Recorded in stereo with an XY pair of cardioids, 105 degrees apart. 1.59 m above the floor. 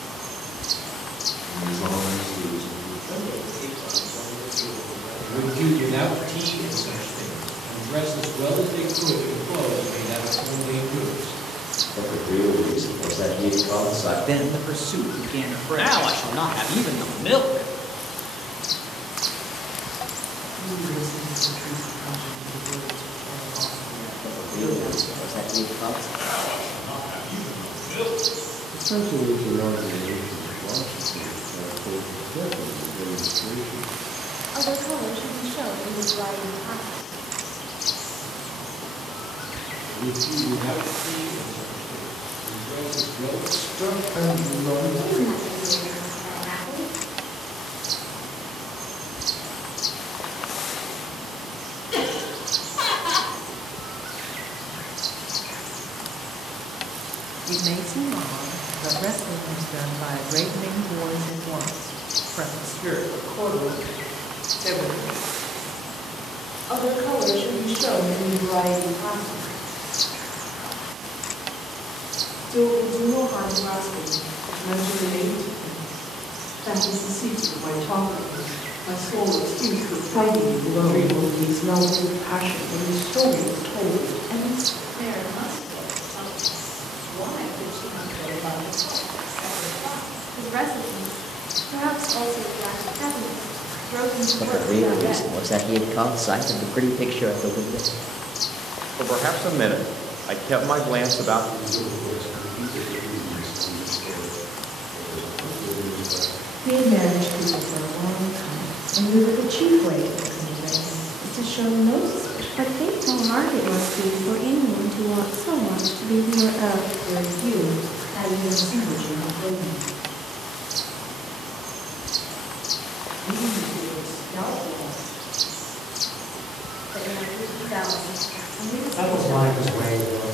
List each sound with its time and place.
1.5 s a man speaking: 40° left, 1.3 m
3.0 s a man speaking: straight ahead, 1.7 m
5.2 s a man speaking: 50° right, 1.4 m
11.9 s a man speaking: 35° left, 1.3 m
14.2 s a man speaking: 55° right, 0.6 m
15.8 s a man speaking: 40° left, 0.6 m
20.6 s a woman speaking: 45° right, 0.8 m
24.2 s a man speaking: 55° left, 0.7 m
26.2 s a man speaking: 60° left, 1.4 m
28.7 s a man speaking: 50° right, 0.6 m
34.5 s a woman speaking: 35° right, 0.8 m
39.9 s a man speaking: 50° left, 1.5 m
43.5 s a man speaking: 20° left, 1.2 m
45.0 s a woman speaking: 50° left, 1.4 m
51.9 s laughter: 50° left, 1.0 m
57.5 s a woman speaking: 50° right, 0.5 m
62.6 s a woman speaking: 10° right, 1.1 m
66.7 s a woman speaking: 5° left, 1.3 m
72.5 s a woman speaking: 45° left, 1.4 m
76.7 s a woman speaking: 35° left, 1.6 m
80.1 s a woman speaking: 30° left, 1.1 m
84.8 s a woman speaking: 60° right, 1.5 m
90.4 s a woman speaking: 55° right, 0.9 m
94.4 s a man speaking: 5° right, 0.5 m
99.0 s a man speaking: 45° right, 0.5 m
101.5 s a man speaking: 40° right, 1.5 m
106.7 s a woman speaking: 50° right, 1.1 m
112.6 s a woman speaking: 40° right, 0.6 m
117.1 s a woman speaking: 60° left, 1.6 m
123.2 s a woman speaking: 25° left, 1.7 m
126.9 s a woman speaking: 40° left, 1.5 m
129.0 s a man speaking: 45° left, 1.4 m